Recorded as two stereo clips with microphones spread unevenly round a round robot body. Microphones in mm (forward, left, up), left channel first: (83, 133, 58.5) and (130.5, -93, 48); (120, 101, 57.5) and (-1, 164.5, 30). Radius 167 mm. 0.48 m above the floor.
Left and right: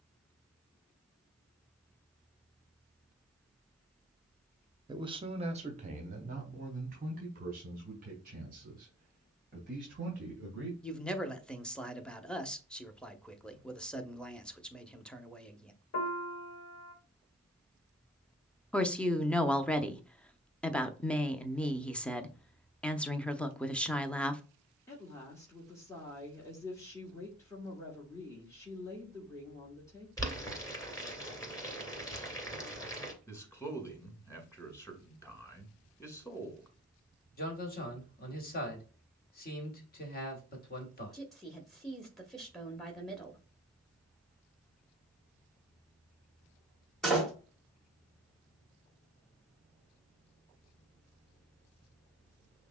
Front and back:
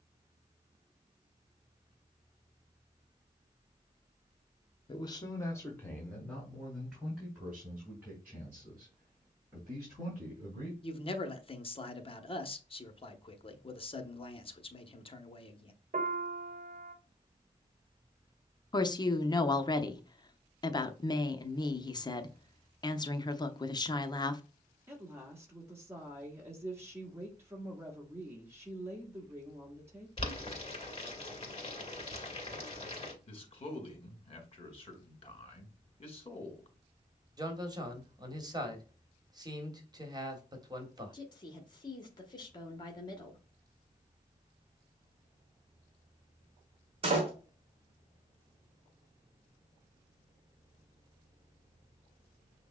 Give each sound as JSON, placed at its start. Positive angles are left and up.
{"t": 4.9, "sound": "a man speaking", "azimuth_deg": -50, "distance_m": 0.8}
{"t": 10.8, "sound": "a man speaking", "azimuth_deg": 15, "distance_m": 0.9}
{"t": 15.9, "sound": "a piano", "azimuth_deg": 125, "distance_m": 1.0}
{"t": 18.7, "sound": "a woman speaking", "azimuth_deg": 15, "distance_m": 0.7}
{"t": 24.9, "sound": "a woman speaking", "azimuth_deg": 175, "distance_m": 1.3}
{"t": 30.2, "sound": "boiling", "azimuth_deg": 25, "distance_m": 2.5}
{"t": 33.3, "sound": "a man speaking", "azimuth_deg": 25, "distance_m": 2.0}
{"t": 37.4, "sound": "a man speaking", "azimuth_deg": 130, "distance_m": 1.4}
{"t": 41.1, "sound": "a woman speaking", "azimuth_deg": 10, "distance_m": 1.0}
{"t": 47.0, "sound": "a door slam", "azimuth_deg": -170, "distance_m": 0.9}